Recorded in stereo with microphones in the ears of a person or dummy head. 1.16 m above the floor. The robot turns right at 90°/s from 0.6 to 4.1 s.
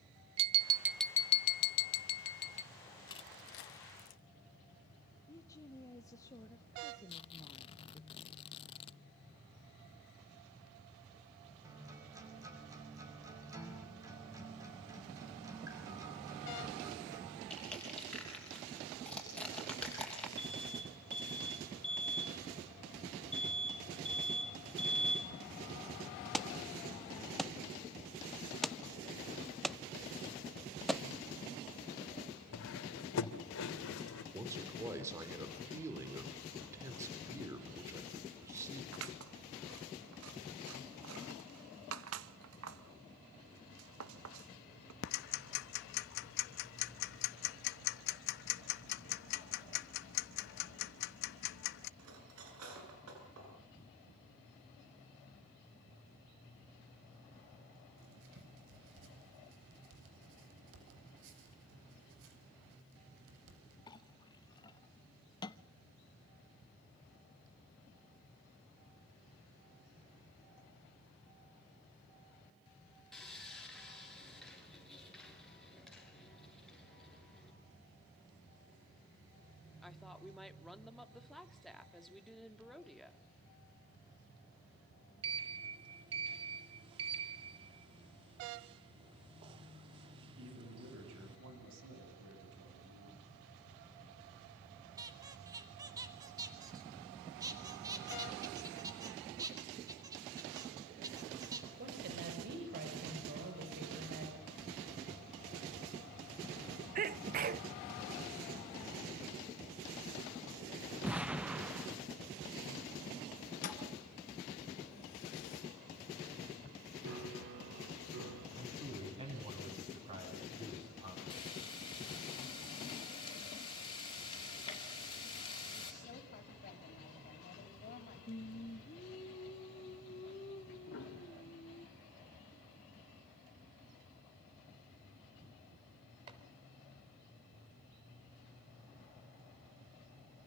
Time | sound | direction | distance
0.4 | tapping | 35° right | 0.6 m
3.1 | crushing | 20° left (ahead or behind) | 2 m
5.3 | a woman speaking | 15° left (ahead or behind) | 1.0 m
7.1 | tearing paper | 30° left (ahead or behind) | 0.6 m
11.6 | a guitar | 15° right (ahead or behind) | 4.5 m
17.5 | crushing | 5° left (ahead or behind) | 6.5 m
20.4 | an alarm | 5° left (ahead or behind) | 7.5 m
26.3 | an alarm | centre (ahead or behind) | 0.6 m
32.5 | cutlery clinking | 70° left (ahead or behind) | 2.5 m
34.3 | a man speaking | 20° right (ahead or behind) | 4.5 m
38.9 | scissors | 70° right (ahead or behind) | 1.6 m
45.0 | ticking | 60° left (ahead or behind) | 0.9 m
52.0 | cutlery clinking | 85° right | 9.5 m
58.0 | writing | 70° right (ahead or behind) | 8.5 m
63.9 | a clink | 20° left (ahead or behind) | 0.8 m
73.1 | sawing | 5° left (ahead or behind) | 8.5 m
79.8 | a woman speaking | centre (ahead or behind) | 2 m
85.2 | a sliding door | 30° right (ahead or behind) | 0.8 m
90.4 | a man speaking | 80° right | 9.5 m
95.0 | a squeak | 20° right (ahead or behind) | 2 m
101.8 | a woman speaking | 55° right (ahead or behind) | 7 m
107.0 | a sneeze | 40° right (ahead or behind) | 0.7 m
111.0 | an explosion | 5° right (ahead or behind) | 0.6 m
113.6 | a thud | 50° left (ahead or behind) | 3 m
117.0 | a piano | 65° right (ahead or behind) | 4 m
118.6 | a man speaking | 30° right (ahead or behind) | 9.5 m
121.3 | frying | 20° left (ahead or behind) | 4.5 m
126.0 | a woman speaking | 45° left (ahead or behind) | 6 m
128.3 | singing | 35° left (ahead or behind) | 1.4 m
130.9 | a piano | 65° left (ahead or behind) | 2.5 m
136.3 | chopping | 30° right (ahead or behind) | 4 m